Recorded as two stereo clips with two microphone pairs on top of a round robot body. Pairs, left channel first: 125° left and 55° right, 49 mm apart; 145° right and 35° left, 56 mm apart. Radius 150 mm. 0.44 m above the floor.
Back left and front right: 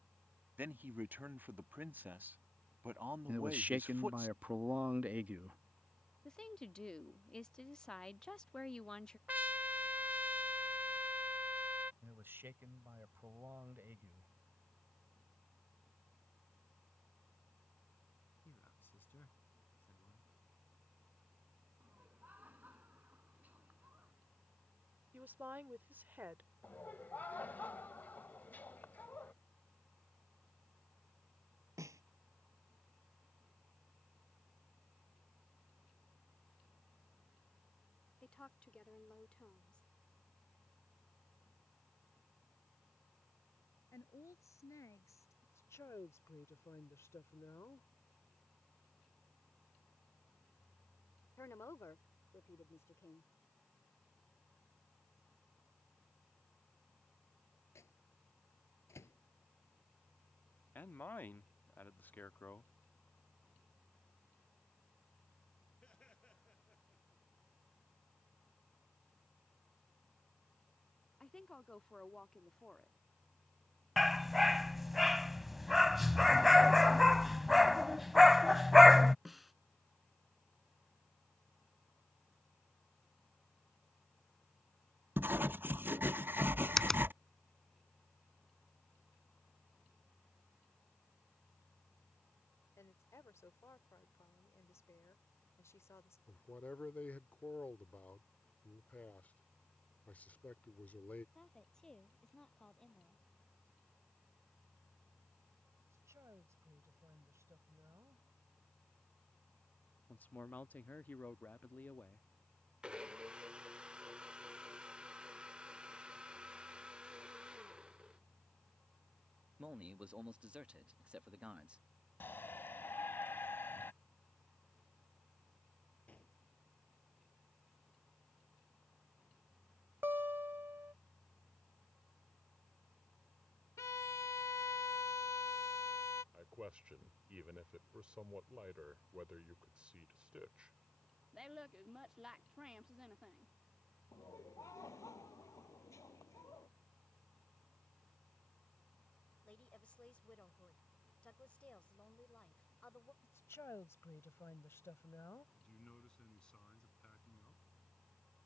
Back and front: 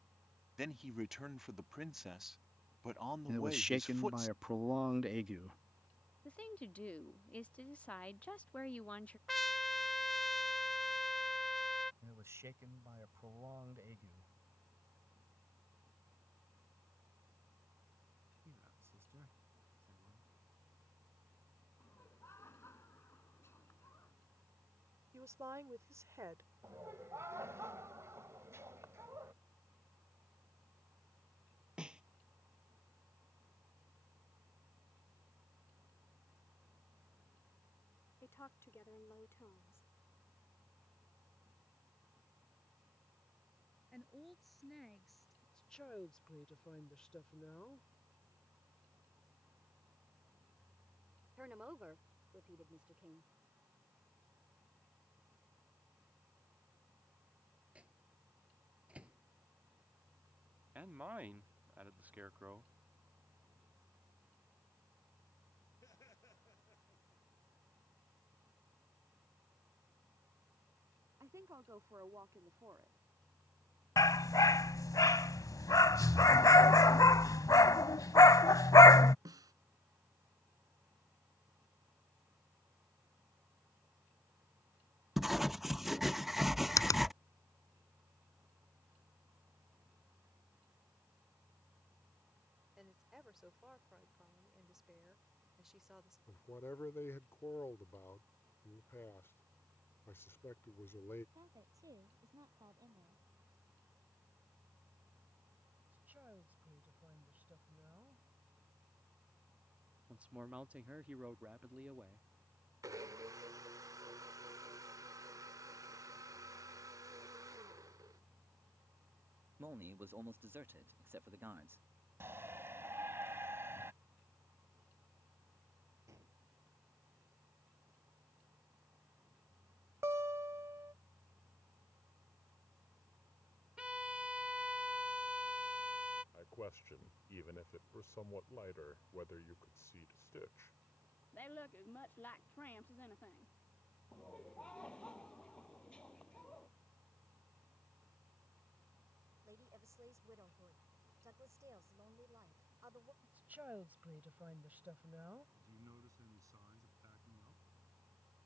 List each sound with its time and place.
0.6 s a man speaking: 65° right
3.3 s a man speaking: 65° right
6.2 s a woman speaking: 170° right
9.3 s a trumpet: 85° right
12.0 s a man speaking: 10° right
18.4 s a man speaking: 80° left
21.8 s laughter: 110° right
25.1 s a woman speaking: 5° right
26.6 s laughter: 75° left
31.8 s a snare drum: 40° right
38.2 s a woman speaking: 170° right
43.9 s a woman speaking: 125° left
45.4 s a woman speaking: 140° left
51.4 s a woman speaking: 105° left
57.8 s a microwave: 100° left
60.8 s a man speaking: 95° left
65.8 s laughter: 165° right
71.2 s a woman speaking: 55° left
74.0 s a dog barking: 140° right
79.2 s a snare drum: 35° left
85.2 s writing: 65° right
86.8 s a finger snap: 150° right
92.8 s a woman speaking: 120° left
96.3 s a man speaking: straight behind
101.3 s a woman speaking: 50° left
105.8 s a woman speaking: 30° right
110.1 s a man speaking: 100° left
112.8 s a blender: 20° left
119.6 s a man speaking: straight ahead
122.2 s a shout: 80° left
126.1 s a gunshot: 65° left
130.0 s a guitar: 10° right
133.8 s a violin: 105° left
136.3 s a man speaking: 120° right
141.3 s a woman speaking: 130° right
144.1 s laughter: 140° left
149.4 s a woman speaking: 65° left
153.2 s a woman speaking: 95° left
155.6 s a man speaking: 55° left